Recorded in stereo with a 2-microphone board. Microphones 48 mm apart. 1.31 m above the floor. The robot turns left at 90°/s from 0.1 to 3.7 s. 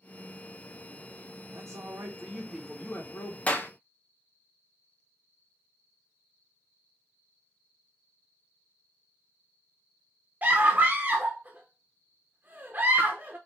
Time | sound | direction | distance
1.5 | a man speaking | 75° right | 1.3 m
3.5 | a clap | 30° left (ahead or behind) | 0.8 m
10.4 | a scream | 35° right (ahead or behind) | 0.7 m